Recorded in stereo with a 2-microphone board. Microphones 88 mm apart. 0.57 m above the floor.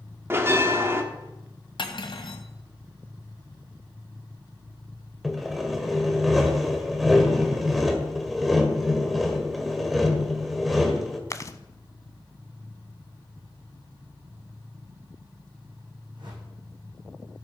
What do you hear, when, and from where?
0.3 s a bell: 25° right (ahead or behind), 1.4 m
1.8 s cutlery clinking: 60° left (ahead or behind), 1.9 m
5.2 s sawing: centre (ahead or behind), 1.7 m
11.3 s chewing: 35° left (ahead or behind), 0.7 m
16.1 s a whoosh: 55° right (ahead or behind), 6 m